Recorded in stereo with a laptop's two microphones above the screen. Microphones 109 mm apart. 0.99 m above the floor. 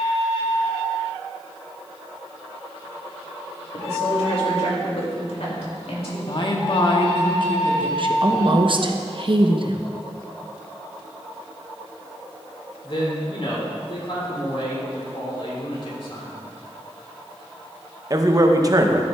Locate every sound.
3.7 s a woman speaking: 70° left (ahead or behind), 2 m
6.3 s a woman speaking: 50° left (ahead or behind), 1.0 m
8.0 s a woman speaking: 50° right (ahead or behind), 0.7 m
12.8 s a man speaking: 55° left (ahead or behind), 2.5 m
18.1 s a man speaking: 35° right (ahead or behind), 0.6 m